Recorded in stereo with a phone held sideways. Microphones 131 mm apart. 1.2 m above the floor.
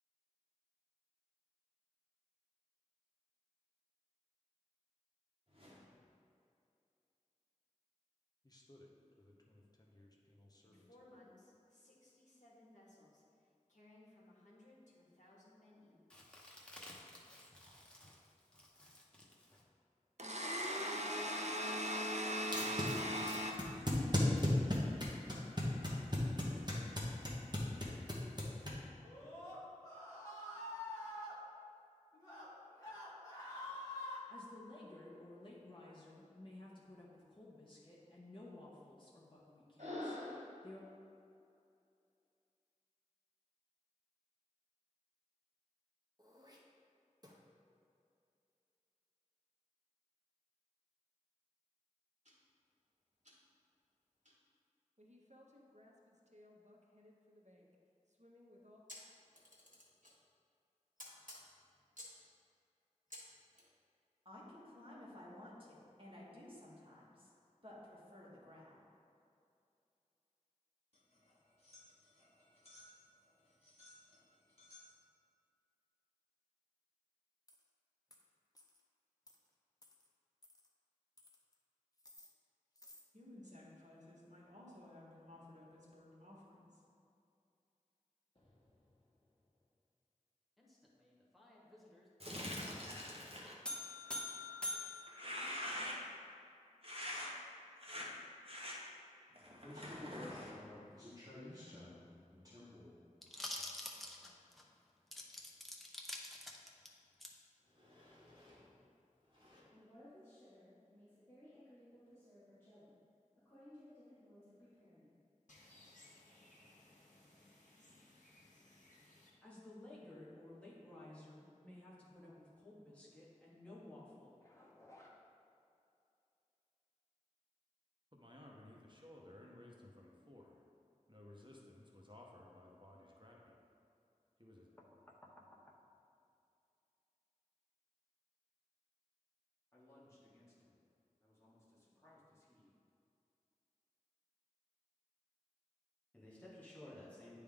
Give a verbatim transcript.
He stood it for the twentieth ten years penal In four servitude. months, sixty-seven vessels, carrying from a hundred to a thousand men each. As the laggard or late riser, you may have to put up with cold biscuit and no waffles or buckwheat cakes. They are When he felt him grasp his tail, Buck headed for the bank, swimming with all... I can climb if I want to, and I do sometimes, but prefer the ground. Human sacrifices might also have been offered up as burnt offerings. Instantly, the five visitors... It's a Chinese town and temple. In Warwick's sugar makes a very agreeable preserve or jelly, according to the different modes of preparing. As the laggard or late riser may have to put up with cold biscuit and no waffle. Put my arm beneath his shoulder and raised him from the floor. No resistance was offered by the body's gravity. He was as... I lunged against him. I was almost as surprised as he. And they stepped ashore that same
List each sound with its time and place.
5.5 s a whoosh: 45° right (ahead or behind), 1.1 m
8.4 s a man speaking: 30° left (ahead or behind), 0.8 m
10.6 s a woman speaking: 65° left (ahead or behind), 1.6 m
16.1 s a crack: 10° left (ahead or behind), 0.8 m
20.2 s a blender: 60° right (ahead or behind), 0.5 m
22.5 s tape being pulled: 35° right (ahead or behind), 1.1 m
29.0 s a scream: 30° left (ahead or behind), 2 m
34.3 s a woman speaking: 40° left (ahead or behind), 0.9 m
39.8 s breathing: 65° right (ahead or behind), 1.9 m
46.2 s throat clearing: 30° right (ahead or behind), 0.8 m
52.2 s ticking: 65° right (ahead or behind), 1.2 m
55.0 s a woman speaking: 60° right (ahead or behind), 0.8 m
58.9 s a camera shutter: 75° right (ahead or behind), 1.2 m
64.2 s a woman speaking: 40° right (ahead or behind), 1.4 m
70.9 s cutlery clinking: 50° left (ahead or behind), 1.6 m
77.5 s a dropped coin: 30° left (ahead or behind), 0.6 m
83.1 s a woman speaking: 65° right (ahead or behind), 1.5 m
88.3 s an explosion: 45° left (ahead or behind), 1.2 m
90.6 s a man speaking: centre (ahead or behind), 1.2 m
92.2 s crumpling: 50° right (ahead or behind), 0.8 m
93.7 s a buzzer: 5° left (ahead or behind), 0.8 m
95.1 s tearing paper: 45° right (ahead or behind), 0.9 m
99.6 s a man speaking: 30° right (ahead or behind), 1.6 m
103.2 s a pop: centre (ahead or behind), 0.6 m
107.6 s a sliding door: 35° right (ahead or behind), 1.4 m
109.7 s a woman speaking: 20° left (ahead or behind), 1.9 m
115.5 s a bird: 70° left (ahead or behind), 1.1 m
119.4 s a woman speaking: 10° left (ahead or behind), 1.6 m
124.4 s a zipper: 20° left (ahead or behind), 0.8 m
128.1 s a man speaking: 35° right (ahead or behind), 0.8 m
134.8 s knocking: 15° left (ahead or behind), 0.6 m
139.7 s a man speaking: 20° left (ahead or behind), 1.8 m
146.1 s a man speaking: 10° left (ahead or behind), 1.3 m